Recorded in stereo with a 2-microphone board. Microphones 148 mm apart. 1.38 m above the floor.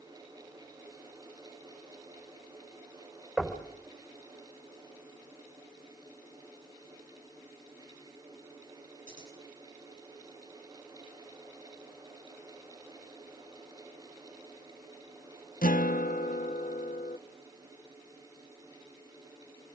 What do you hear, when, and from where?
3.4 s knocking: 5° right (ahead or behind), 5.5 m
9.1 s scissors: 70° left (ahead or behind), 9.5 m
15.6 s a guitar: 75° left (ahead or behind), 0.9 m